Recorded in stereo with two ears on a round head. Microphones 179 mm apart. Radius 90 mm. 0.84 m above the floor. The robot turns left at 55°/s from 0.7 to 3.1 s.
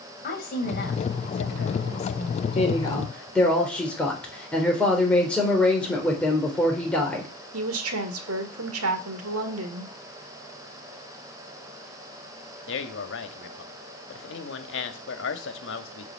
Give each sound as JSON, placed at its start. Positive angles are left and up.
{"t": 0.2, "sound": "a woman speaking", "azimuth_deg": 130, "distance_m": 4.0}
{"t": 2.5, "sound": "a woman speaking", "azimuth_deg": 35, "distance_m": 3.5}
{"t": 7.5, "sound": "a woman speaking", "side_deg": -85, "distance_m": 2.0}
{"t": 12.7, "sound": "a man speaking", "side_deg": 70, "distance_m": 1.4}